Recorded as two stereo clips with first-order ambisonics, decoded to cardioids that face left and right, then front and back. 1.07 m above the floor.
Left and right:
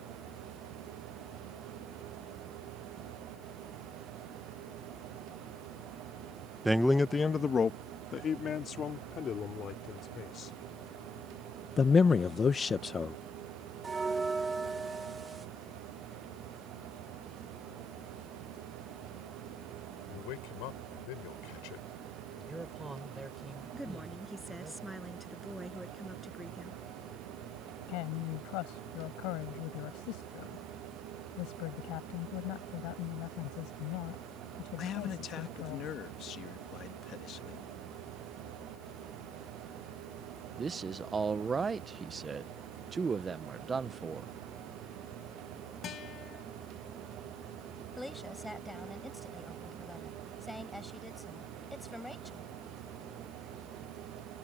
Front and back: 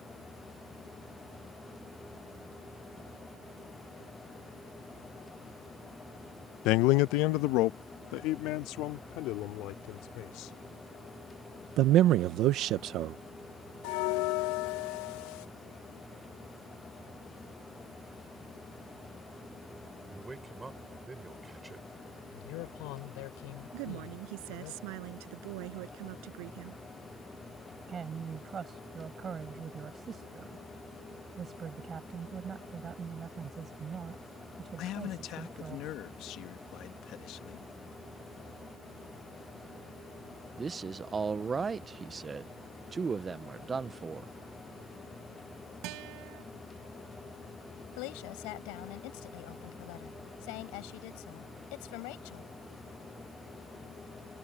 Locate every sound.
6.7 s a man speaking: 10° right; by 10.6 s 30° left
11.8 s a man speaking: 155° left
13.8 s a bell: 15° right
20.1 s a man speaking: 100° left
22.3 s a man speaking: 5° right
23.7 s a woman speaking: 175° right
27.9 s a woman speaking: 110° left
34.8 s a man speaking: 40° left
40.6 s a man speaking: 130° right
45.8 s a guitar: 150° left
48.0 s a woman speaking: 5° left